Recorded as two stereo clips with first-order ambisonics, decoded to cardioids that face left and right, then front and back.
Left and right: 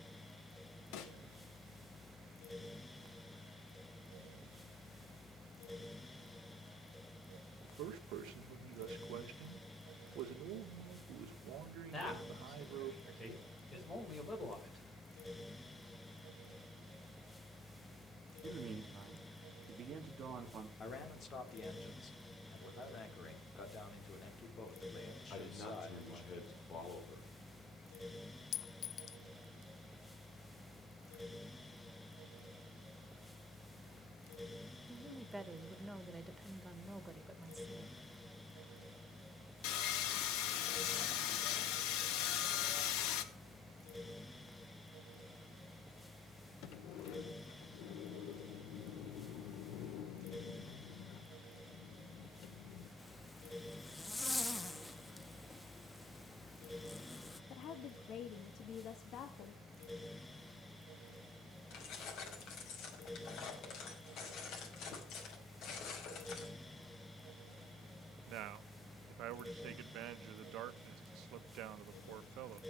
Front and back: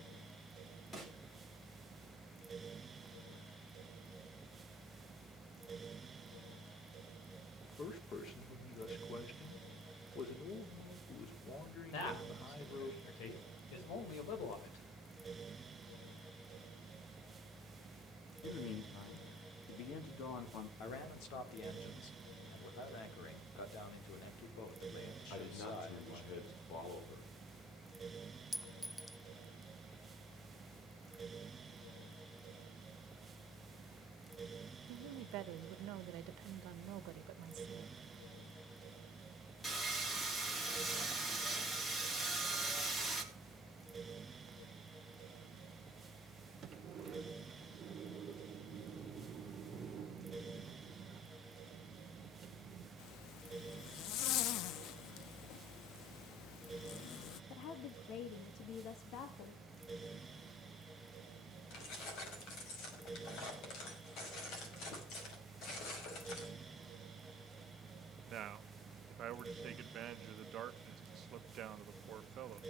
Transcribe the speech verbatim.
First person who asked question was an old man who was wandering down the high road. Okay, is only a little of it. In the meantime, it began to dawn upon. I ran and stopped the engines, and without anchoring, got down into an empty boat that lay on the ship's side. I did not turn my head to follow her. You knew me better, you would know that I depend on nobody but myself. But how degrading to be thus baffled. Now, if I were to take advantage of the darkness and slip down to the poor fellow,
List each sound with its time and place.
0.9 s a snare drum: 80° left, 3.5 m
7.6 s a man speaking: 55° right, 2.5 m
11.9 s a man speaking: 10° left, 4.5 m
18.4 s a man speaking: 30° right, 2.5 m
20.8 s a man speaking: 25° left, 3.5 m
25.3 s a man speaking: 25° left, 4.5 m
28.5 s a clink: 90° left, 0.5 m
34.9 s a woman speaking: 170° right, 1.4 m
39.6 s sawing: 85° left, 3 m
46.6 s a sliding door: 115° left, 1.7 m
53.0 s a zipper: 5° left, 0.6 m
57.5 s a woman speaking: 40° left, 1.4 m
61.7 s keys jangling: 40° left, 5.5 m
68.3 s a man speaking: 125° right, 0.9 m